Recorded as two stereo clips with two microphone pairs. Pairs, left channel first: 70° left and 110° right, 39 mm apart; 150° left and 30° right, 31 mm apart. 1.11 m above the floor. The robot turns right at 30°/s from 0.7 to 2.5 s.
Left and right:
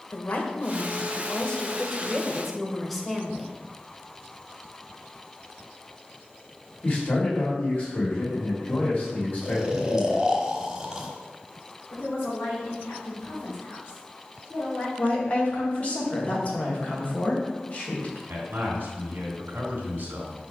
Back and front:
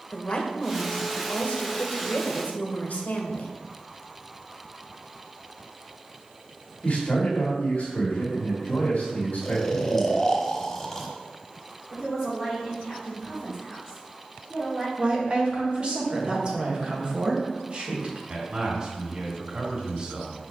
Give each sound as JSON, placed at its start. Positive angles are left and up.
{"t": 0.1, "sound": "a woman speaking", "azimuth_deg": 105, "distance_m": 1.1}
{"t": 6.8, "sound": "a man speaking", "azimuth_deg": 110, "distance_m": 2.0}
{"t": 9.4, "sound": "snoring", "azimuth_deg": -150, "distance_m": 1.0}
{"t": 11.9, "sound": "a woman speaking", "azimuth_deg": 40, "distance_m": 3.0}
{"t": 15.0, "sound": "a woman speaking", "azimuth_deg": 20, "distance_m": 1.6}
{"t": 18.3, "sound": "a man speaking", "azimuth_deg": -85, "distance_m": 2.0}